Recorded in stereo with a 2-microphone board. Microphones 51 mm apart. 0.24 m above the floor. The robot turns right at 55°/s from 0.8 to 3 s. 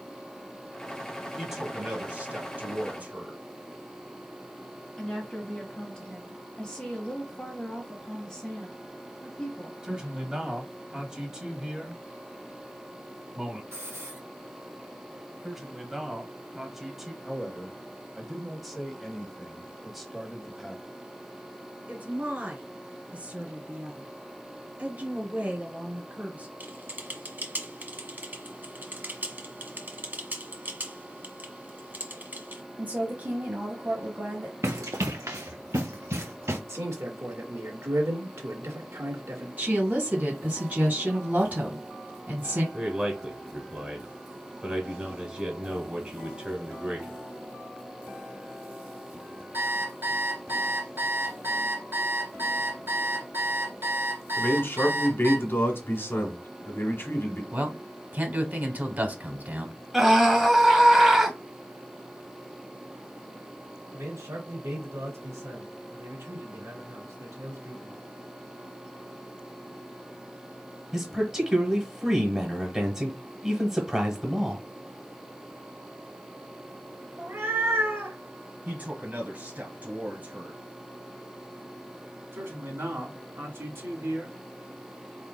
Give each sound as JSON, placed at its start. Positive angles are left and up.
{"t": 1.4, "sound": "a man speaking", "azimuth_deg": -175, "distance_m": 1.6}
{"t": 5.0, "sound": "a woman speaking", "side_deg": 20, "distance_m": 1.2}
{"t": 9.8, "sound": "a man speaking", "side_deg": -15, "distance_m": 1.4}
{"t": 13.7, "sound": "a hiss", "side_deg": -55, "distance_m": 3.0}
{"t": 15.4, "sound": "a man speaking", "side_deg": -5, "distance_m": 1.0}
{"t": 17.2, "sound": "a man speaking", "side_deg": -5, "distance_m": 1.1}
{"t": 21.9, "sound": "a woman speaking", "side_deg": -30, "distance_m": 1.7}
{"t": 26.6, "sound": "typing on a keyboard", "side_deg": -40, "distance_m": 0.9}
{"t": 32.8, "sound": "a woman speaking", "side_deg": -35, "distance_m": 1.2}
{"t": 34.6, "sound": "running footsteps", "side_deg": -70, "distance_m": 1.0}
{"t": 36.7, "sound": "a man speaking", "side_deg": -65, "distance_m": 2.0}
{"t": 39.6, "sound": "a woman speaking", "side_deg": -35, "distance_m": 2.0}
{"t": 42.7, "sound": "a man speaking", "side_deg": -20, "distance_m": 1.0}
{"t": 49.5, "sound": "an alarm clock", "side_deg": -50, "distance_m": 1.4}
{"t": 54.4, "sound": "a man speaking", "side_deg": 45, "distance_m": 1.3}
{"t": 57.5, "sound": "a man speaking", "side_deg": -35, "distance_m": 1.2}
{"t": 59.9, "sound": "a scream", "side_deg": -5, "distance_m": 1.4}
{"t": 63.9, "sound": "a man speaking", "side_deg": -60, "distance_m": 2.5}
{"t": 70.9, "sound": "a man speaking", "side_deg": -15, "distance_m": 1.2}
{"t": 77.2, "sound": "a cat meowing", "side_deg": -60, "distance_m": 1.4}
{"t": 78.7, "sound": "a man speaking", "side_deg": -30, "distance_m": 1.6}
{"t": 82.3, "sound": "a man speaking", "side_deg": -55, "distance_m": 2.0}